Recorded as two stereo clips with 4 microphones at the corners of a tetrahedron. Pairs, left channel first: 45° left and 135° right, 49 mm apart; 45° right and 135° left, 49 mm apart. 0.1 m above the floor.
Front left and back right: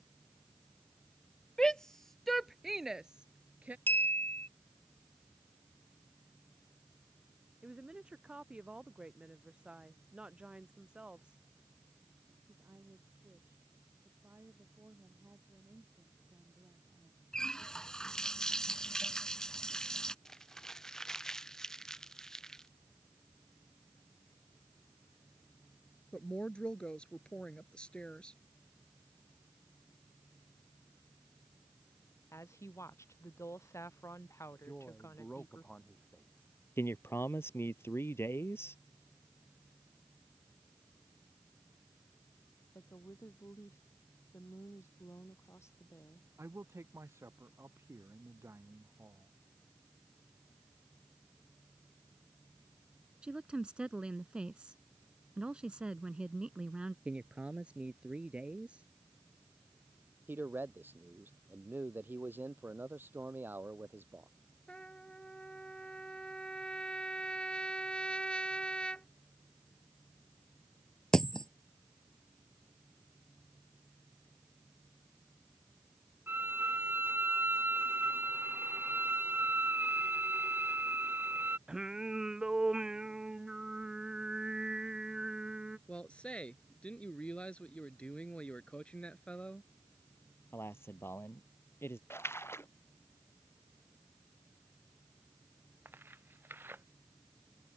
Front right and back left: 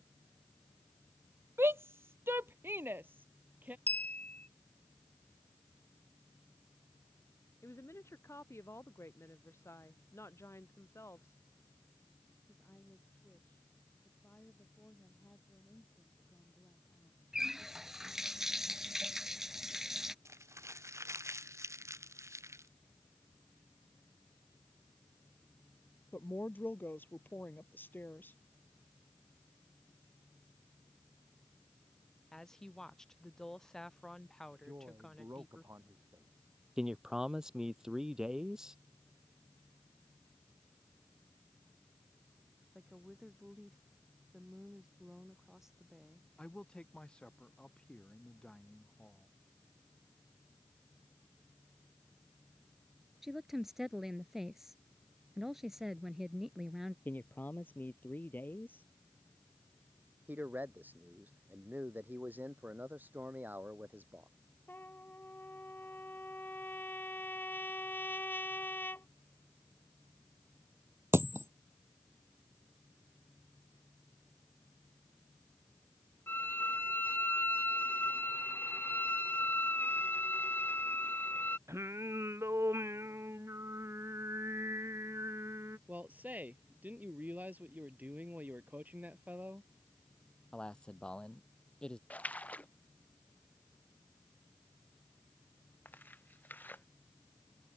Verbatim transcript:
Mister Penis! Can it was a miniature copy of all the great men of Versailles, not giants themselves. His eyelids twitched. The fire before him had for an instant gone black out. But more Drilgos were pouring up the stairs. As he watched, the dull saffron powder Joy took on a broke deeper upon his face. Can you promise me three days? Like a withered leaf, the moon is blown across the bay. I will take my supper up here in the dining hall. She looked him steadily in the face, and all she said when he had neatly round. Can you promise me three days? Peter read this news and knew that he was in for another stormy hour with his boss. Well, say, didn't you realize what you were doing while you were coaching that fellow? Alas, said Balin, it is...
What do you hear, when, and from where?
1.6 s a shout: 115° left; by 3.8 s 175° left
3.9 s a clink: 5° left
7.6 s a woman speaking: 70° right
12.5 s a woman speaking: 100° right
17.3 s a running tap: 75° left
20.2 s crumpling: 120° left
26.1 s a woman speaking: 20° right
32.3 s a woman speaking: 35° left
34.6 s a man speaking: 110° left
36.8 s a man speaking: 55° left
42.8 s a woman speaking: 50° left
46.4 s a man speaking: 120° right
53.2 s a woman speaking: 155° right
57.0 s a man speaking: 80° right
60.3 s a man speaking: straight behind
64.7 s a trumpet: 20° right
71.1 s a dropped coin: 115° left
76.3 s a violin: 95° right
81.7 s singing: 150° left
85.9 s a man speaking: 95° left
90.5 s a man speaking: 25° left
92.1 s a splash: 15° left
95.8 s tearing paper: 95° right